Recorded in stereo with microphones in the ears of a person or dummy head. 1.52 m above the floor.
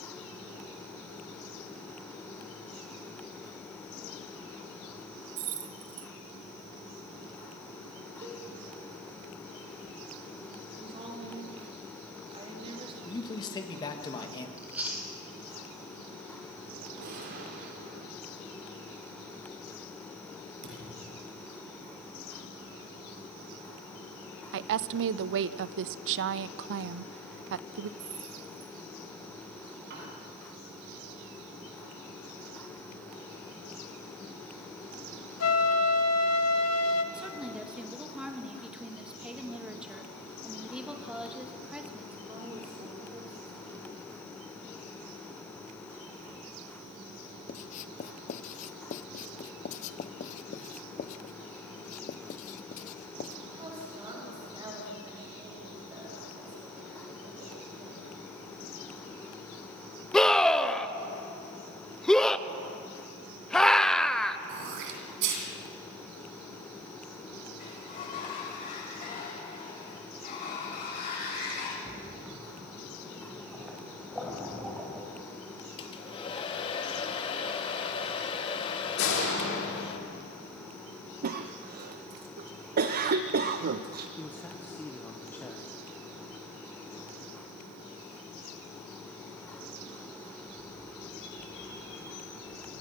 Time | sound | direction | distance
5.4 | keys jangling | 60° right (ahead or behind) | 0.8 m
8.2 | a cowbell | 35° right (ahead or behind) | 4 m
10.7 | a woman speaking | 25° right (ahead or behind) | 3.5 m
13.1 | a man speaking | 30° left (ahead or behind) | 2 m
14.6 | chewing | 5° right (ahead or behind) | 2.0 m
17.0 | a gunshot | 55° right (ahead or behind) | 1.9 m
20.6 | a thud | 65° right (ahead or behind) | 7 m
24.5 | a woman speaking | 65° right (ahead or behind) | 0.5 m
28.0 | keys jangling | 50° right (ahead or behind) | 3 m
29.9 | a piano | 55° right (ahead or behind) | 6.5 m
35.4 | a flute | 85° left | 1.2 m
37.1 | a woman speaking | centre (ahead or behind) | 2 m
42.3 | a woman speaking | 25° right (ahead or behind) | 3 m
47.5 | writing | 45° left (ahead or behind) | 0.6 m
53.5 | a woman speaking | 30° right (ahead or behind) | 6 m
60.1 | a scream | 5° left (ahead or behind) | 0.8 m
64.5 | throat clearing | 65° right (ahead or behind) | 3 m
67.6 | a sliding door | 45° left (ahead or behind) | 7.5 m
71.8 | a splash | 5° left (ahead or behind) | 4.5 m
75.8 | a hair dryer | 35° left (ahead or behind) | 1.8 m
79.0 | a door slam | 60° left (ahead or behind) | 3 m
81.2 | a cough | 55° right (ahead or behind) | 0.6 m
84.2 | a man speaking | 5° left (ahead or behind) | 1.0 m
90.5 | a bird | 75° left (ahead or behind) | 8 m